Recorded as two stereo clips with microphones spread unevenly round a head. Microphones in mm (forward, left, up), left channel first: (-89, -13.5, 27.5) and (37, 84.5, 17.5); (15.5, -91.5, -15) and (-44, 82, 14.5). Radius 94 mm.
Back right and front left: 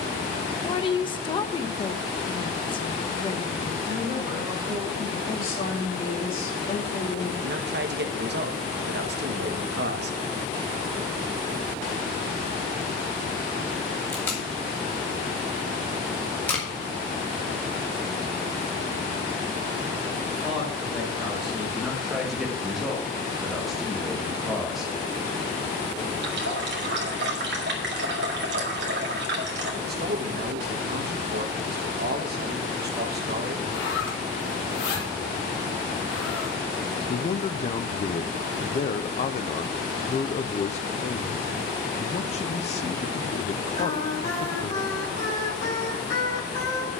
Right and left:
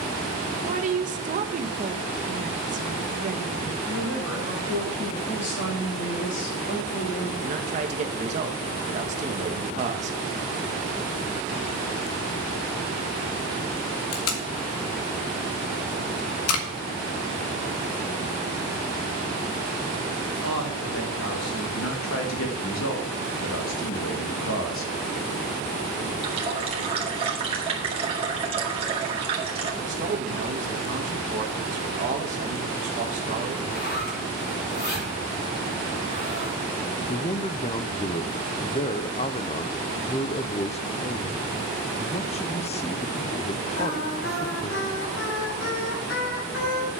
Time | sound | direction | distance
0.6 | a woman speaking | 155° left | 1.1 m
3.9 | a woman speaking | 45° right | 5 m
5.3 | a woman speaking | 95° right | 3 m
7.4 | a man speaking | 55° left | 1.3 m
14.1 | tape being pulled | 60° right | 1.8 m
20.3 | a man speaking | 50° right | 4.5 m
21.8 | a man speaking | 50° right | 1.9 m
26.2 | a running tap | 50° left | 2.0 m
29.8 | a man speaking | 55° left | 2 m
33.6 | a zipper | 105° right | 4 m
37.1 | a man speaking | 105° right | 0.7 m
43.8 | singing | 90° right | 5 m